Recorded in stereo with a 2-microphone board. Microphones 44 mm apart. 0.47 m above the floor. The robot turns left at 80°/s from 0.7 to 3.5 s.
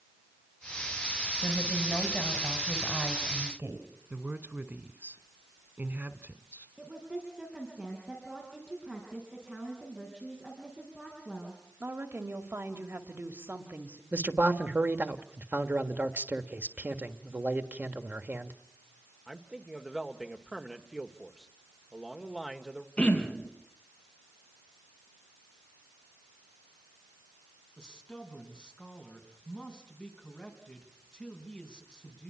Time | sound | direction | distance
1.4 | a woman speaking | 80° left | 3 m
4.1 | a man speaking | 45° right (ahead or behind) | 1.7 m
6.8 | a woman speaking | 20° right (ahead or behind) | 6 m
11.8 | a woman speaking | 65° right (ahead or behind) | 2 m
14.1 | a man speaking | 45° right (ahead or behind) | 1.5 m
19.3 | a man speaking | 10° right (ahead or behind) | 1.8 m
23.0 | throat clearing | 30° left (ahead or behind) | 3.5 m
27.8 | a man speaking | 15° left (ahead or behind) | 5 m